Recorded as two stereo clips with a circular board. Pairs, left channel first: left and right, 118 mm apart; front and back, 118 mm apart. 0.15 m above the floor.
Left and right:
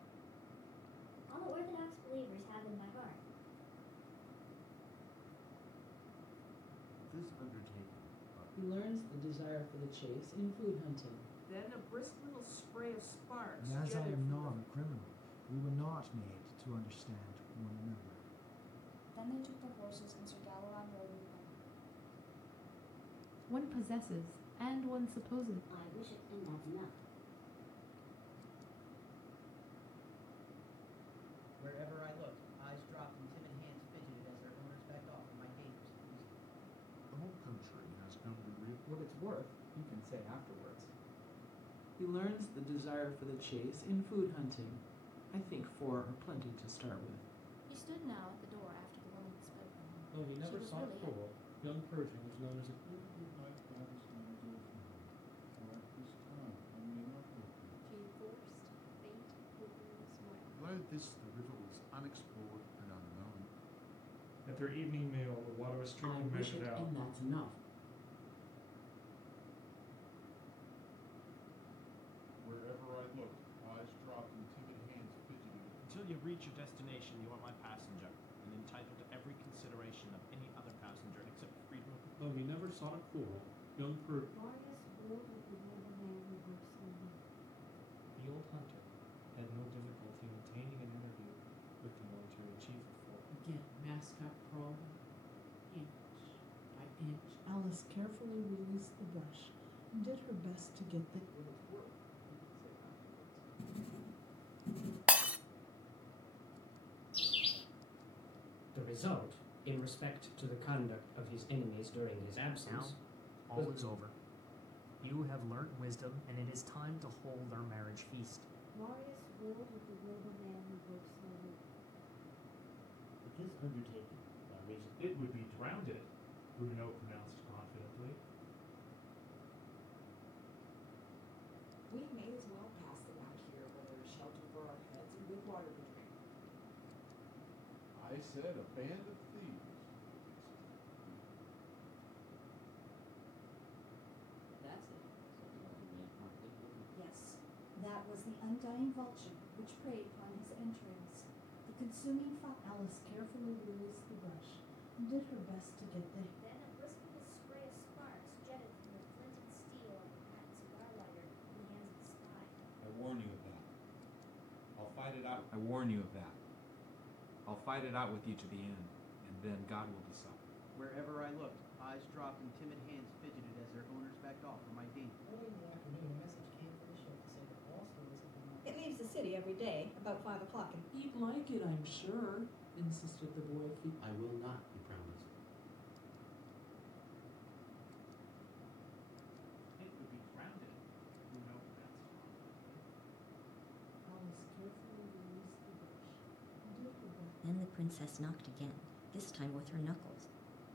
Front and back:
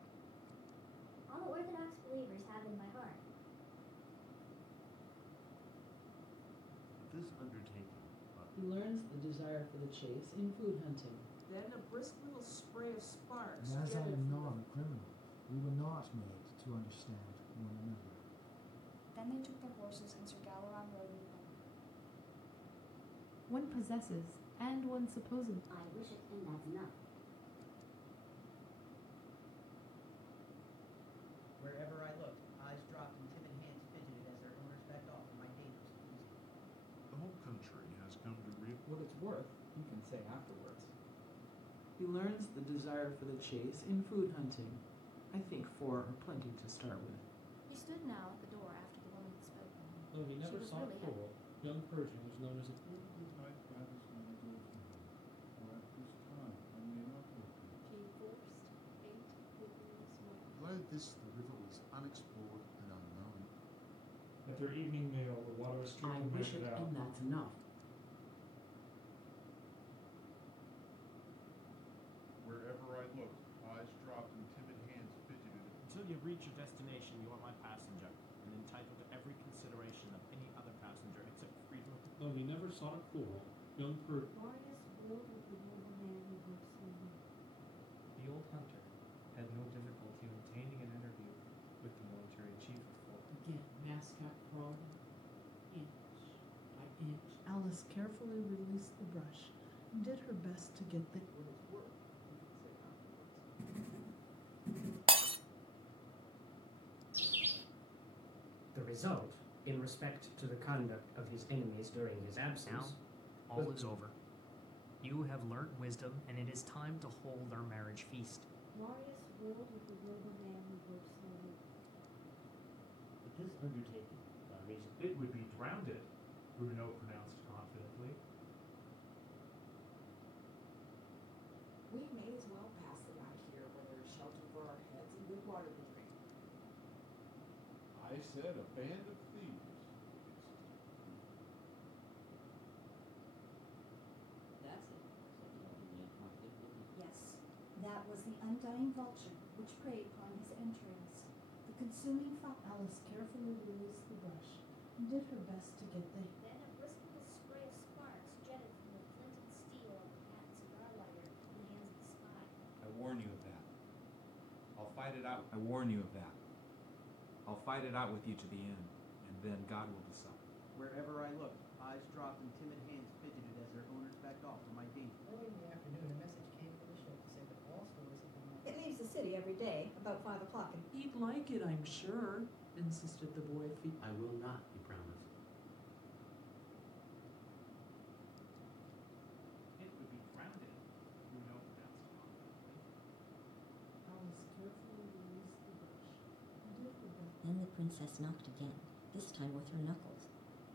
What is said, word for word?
All Orthodox believers have them by heart. This undertaking. He learns the desire for the chase in food hunting. Then a brisk little spray of sparks. And as I am not a criminal, we were not made to understand one another. Then they took their horses and Sir Galaron rode with them. One possesses, and one supposes. I wish it, and that's enough. Wherever I looked, eyes dropped and timid hands fidgeted as their owners backed off from my gators. The whole country has come to reap what it's worth, you can say afterwards. He learns the desire for the chase in food hunting. I think four are plenty to start with. He stood now at the door after the woman had spoken. Though he never saw really Fool, young Persian was known as a... Although this, the river was unexplored and unknown. At their evening meal, the water was strictly measured out. And that's enough. Wherever I look, eyes drop and timid hands fidgeted. Until you reach your destination, you are my passenger, and entitled to every consideration of any other passenger except freedom of... Though he never sought a quarrel, young Persian... The old hunter had no difficulty in obtaining an interview with the military chief of Fort. Again, mascot crawling, inch by inch. Alice carefully released the brush and did her best to get the what it's worth. The result, in respect to the conduct of his enemies during his absence... Now, all is over. You have learnt wisdom, and it is time to hold our marriage feast. Marius rode with the noble man who broke slowly. With this undertaking, it would be drowned in it, Bruno pronounced confidently. We may as well pass the night here where there is shelter for our heads and good water to drink. I said a band of thieves. That's it, said the old man confidently. Yes. That was the undying vulture which preyed upon his entrails. The consuming fire. Alice carefully released the brush and did her best to get the... Then a brisk little spray of sparks jetted from the flinted steel of the patent cigar lighter in the hands of the spy. I warn you of that. I'll fight it out. I warn you of that. I'll fight it out with you to the end, and then God will decide. Wherever I looked, eyes dropped and timid hands fidgeted as their owners backed off from my danger. Early in the afternoon, a message came from the ship to say that all stores had been... It leaves the city every day, about five o'clock. And he'd like it, I'm sure, insisted the boy. I will not, he promised. It would be grounded. You know that's wrong. Alice carefully released the brush and did her best. Then the princess knocked again, this time with her knuckles.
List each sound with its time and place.
1.3 s a woman speaking: 115° left, 5 m
7.0 s a man speaking: 80° left, 1.6 m
8.6 s a woman speaking: 150° left, 3.5 m
11.5 s a woman speaking: 25° left, 1.5 m
13.6 s a man speaking: 5° left, 1.9 m
19.1 s a woman speaking: 85° left, 1.9 m
23.5 s a woman speaking: 35° right, 1.1 m
25.7 s a woman speaking: 105° left, 2.5 m
31.6 s a man speaking: 50° right, 2.5 m
37.1 s a man speaking: 85° right, 1.2 m
38.9 s a man speaking: 155° right, 4.5 m
42.0 s a woman speaking: 45° left, 1.6 m
47.7 s a woman speaking: 130° right, 1.4 m
50.1 s a man speaking: 140° right, 2.5 m
52.9 s a man speaking: 70° right, 2.5 m
57.9 s a woman speaking: straight behind, 3 m
60.5 s a man speaking: 155° right, 1.2 m
64.5 s a man speaking: straight behind, 2.5 m
66.0 s a woman speaking: 70° left, 1.9 m
72.4 s a man speaking: 95° right, 2.5 m
75.8 s a man speaking: 155° left, 1.0 m
82.2 s a man speaking: 35° right, 2.5 m
84.3 s a woman speaking: 150° left, 6 m
88.2 s a man speaking: 105° right, 3 m
93.3 s a woman speaking: 175° right, 3 m
97.5 s a woman speaking: 95° right, 1.6 m
101.3 s a man speaking: 150° left, 7 m
103.6 s writing: 110° left, 1.5 m
105.1 s breaking glass: 165° right, 0.5 m
107.1 s a bird: 115° left, 0.8 m
108.8 s a man speaking: 125° left, 3 m
112.7 s a man speaking: 85° right, 1.1 m
118.7 s a woman speaking: 150° right, 4.5 m
123.2 s a man speaking: 100° left, 5 m
125.0 s a man speaking: 105° left, 5 m
131.9 s a woman speaking: 130° left, 4 m
137.9 s a man speaking: 155° right, 4 m
144.6 s a man speaking: 145° right, 3.5 m
146.9 s a woman speaking: 140° left, 6 m
152.6 s a woman speaking: 135° left, 6.5 m
156.4 s a woman speaking: 160° left, 3.5 m
162.8 s a man speaking: 95° left, 3 m
165.5 s a man speaking: 35° right, 1.1 m
170.8 s a man speaking: 15° right, 1.2 m
175.3 s a man speaking: 105° left, 3.5 m
178.7 s a woman speaking: 120° right, 3.5 m
180.9 s a woman speaking: 90° left, 2 m
184.0 s a man speaking: 70° right, 2.5 m
189.8 s a man speaking: 150° left, 7 m
194.1 s a woman speaking: 135° right, 3 m
197.4 s a woman speaking: straight behind, 1.4 m